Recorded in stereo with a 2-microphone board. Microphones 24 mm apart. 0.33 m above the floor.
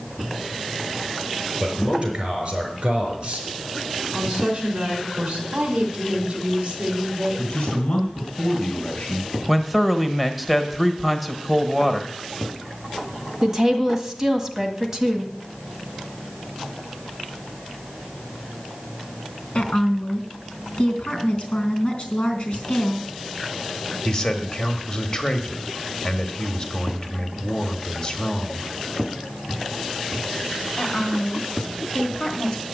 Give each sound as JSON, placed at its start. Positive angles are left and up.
{"t": 1.6, "sound": "a man speaking", "side_deg": -35, "distance_m": 4.5}
{"t": 4.1, "sound": "a woman speaking", "side_deg": -40, "distance_m": 4.0}
{"t": 5.5, "sound": "a woman speaking", "side_deg": -40, "distance_m": 2.0}
{"t": 7.4, "sound": "a man speaking", "side_deg": 50, "distance_m": 3.0}
{"t": 9.5, "sound": "a man speaking", "side_deg": 0, "distance_m": 1.1}
{"t": 13.4, "sound": "a woman speaking", "side_deg": -15, "distance_m": 1.8}
{"t": 19.6, "sound": "a woman speaking", "side_deg": 55, "distance_m": 3.5}
{"t": 24.1, "sound": "a man speaking", "side_deg": 40, "distance_m": 1.6}
{"t": 30.8, "sound": "a woman speaking", "side_deg": 45, "distance_m": 2.0}